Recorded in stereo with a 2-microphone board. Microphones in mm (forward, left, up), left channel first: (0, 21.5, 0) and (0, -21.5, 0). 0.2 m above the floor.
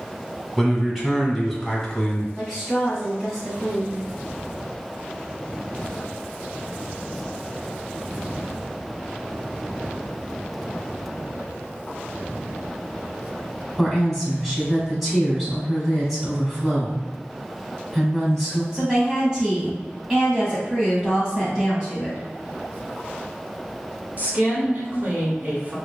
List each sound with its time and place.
0.6 s a man speaking: centre (ahead or behind), 1.3 m
2.4 s a woman speaking: centre (ahead or behind), 1.1 m
13.8 s a woman speaking: 5° right (ahead or behind), 1.5 m
18.7 s a woman speaking: 20° right (ahead or behind), 1.6 m
24.2 s a woman speaking: 45° right (ahead or behind), 1.4 m